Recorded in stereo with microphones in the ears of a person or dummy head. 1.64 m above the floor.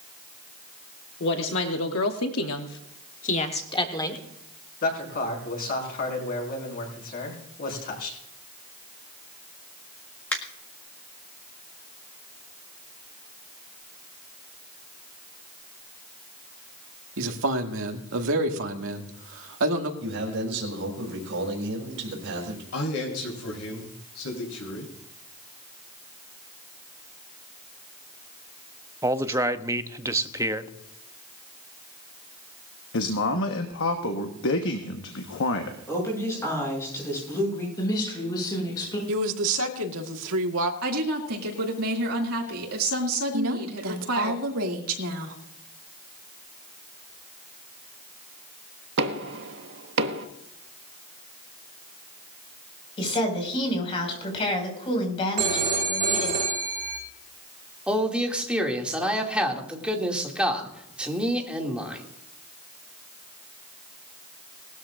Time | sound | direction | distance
1.2 | a woman speaking | 60° left (ahead or behind) | 1.4 m
4.8 | a man speaking | 50° left (ahead or behind) | 5.5 m
10.3 | a finger snap | 10° left (ahead or behind) | 1.5 m
17.2 | a man speaking | 65° right (ahead or behind) | 1.8 m
20.0 | a man speaking | 75° right (ahead or behind) | 3.5 m
22.7 | a man speaking | 90° left | 4.5 m
29.0 | a man speaking | 20° right (ahead or behind) | 0.9 m
32.9 | a man speaking | 65° left (ahead or behind) | 1.3 m
35.9 | a woman speaking | 15° left (ahead or behind) | 8.5 m
37.8 | a woman speaking | 25° left (ahead or behind) | 7.5 m
39.1 | a woman speaking | 80° right | 1.7 m
40.8 | a woman speaking | 75° right (ahead or behind) | 2.5 m
43.3 | a woman speaking | 75° right (ahead or behind) | 2.5 m
49.0 | knocking | 65° right (ahead or behind) | 1.3 m
53.0 | a woman speaking | 30° left (ahead or behind) | 5.5 m
55.4 | a phone ringing | 40° right (ahead or behind) | 1.6 m
57.9 | a man speaking | 5° right (ahead or behind) | 2.5 m